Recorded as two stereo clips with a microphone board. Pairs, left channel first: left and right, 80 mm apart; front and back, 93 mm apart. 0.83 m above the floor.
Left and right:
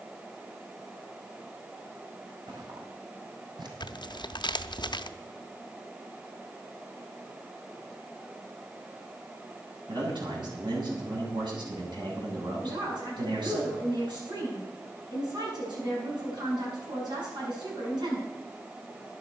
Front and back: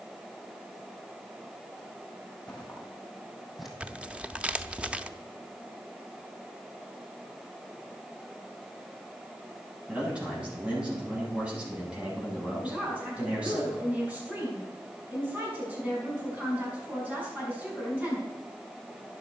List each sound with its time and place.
2.5 s footsteps: 80° right, 4 m; by 3.7 s 95° right, 2 m
3.8 s tearing paper: 105° left, 0.6 m
9.9 s a man speaking: 105° right, 8 m
12.6 s a woman speaking: 110° right, 7 m